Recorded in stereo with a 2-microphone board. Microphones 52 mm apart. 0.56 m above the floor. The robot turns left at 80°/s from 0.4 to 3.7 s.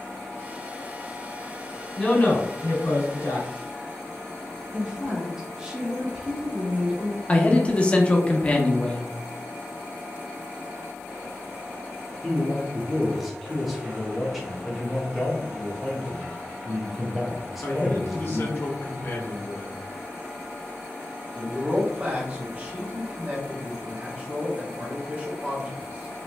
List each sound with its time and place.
1.9 s a woman speaking: 170° left, 2 m; by 3.5 s 45° left, 2 m
4.7 s a woman speaking: 10° right (ahead or behind), 1.3 m
7.3 s a man speaking: 25° left (ahead or behind), 0.8 m
12.2 s a man speaking: centre (ahead or behind), 1.0 m
17.6 s a man speaking: 45° left (ahead or behind), 0.9 m
21.4 s a man speaking: 25° right (ahead or behind), 1.1 m